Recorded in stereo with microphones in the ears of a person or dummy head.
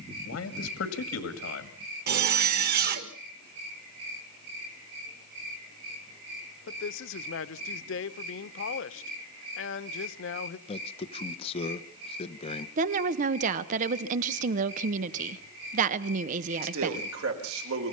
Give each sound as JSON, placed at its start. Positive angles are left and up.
{"t": 0.2, "sound": "a man speaking", "side_deg": 85, "distance_m": 2.0}
{"t": 2.1, "sound": "a zipper", "side_deg": -55, "distance_m": 1.5}
{"t": 6.7, "sound": "a man speaking", "side_deg": 65, "distance_m": 1.1}
{"t": 10.7, "sound": "a man speaking", "side_deg": 35, "distance_m": 1.4}
{"t": 12.8, "sound": "a woman speaking", "side_deg": -45, "distance_m": 1.1}
{"t": 16.6, "sound": "a man speaking", "side_deg": -80, "distance_m": 4.5}